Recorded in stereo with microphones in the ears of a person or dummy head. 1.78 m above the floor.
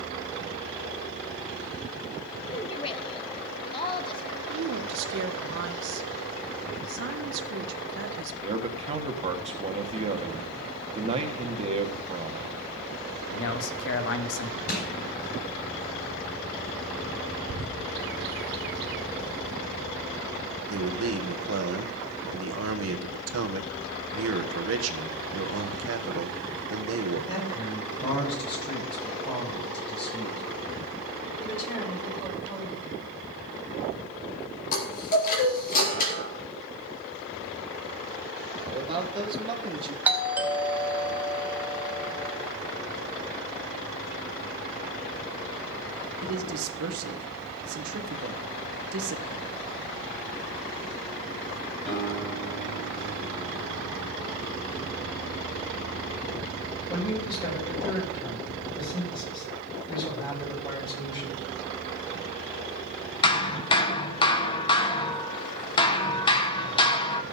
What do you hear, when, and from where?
2.5 s a woman speaking: 25° left (ahead or behind), 1.2 m
4.5 s a woman speaking: 65° right (ahead or behind), 1.4 m
8.4 s a man speaking: 30° right (ahead or behind), 1.4 m
13.3 s a man speaking: 65° left (ahead or behind), 1.3 m
14.7 s crushing: 45° left (ahead or behind), 8.5 m
17.5 s a bird: 45° right (ahead or behind), 0.5 m
20.7 s a man speaking: 80° right, 1.5 m
27.1 s a man speaking: 25° left (ahead or behind), 9 m
31.4 s a woman speaking: 35° left (ahead or behind), 7.5 m
34.7 s a chime: 45° left (ahead or behind), 3.5 m
38.6 s a man speaking: 30° right (ahead or behind), 2 m
40.0 s a doorbell: 10° right (ahead or behind), 1.9 m
46.2 s a man speaking: 90° right, 1.8 m
51.9 s a guitar: centre (ahead or behind), 8 m
56.9 s a man speaking: 20° left (ahead or behind), 8.5 m
63.2 s hammering: 25° left (ahead or behind), 0.9 m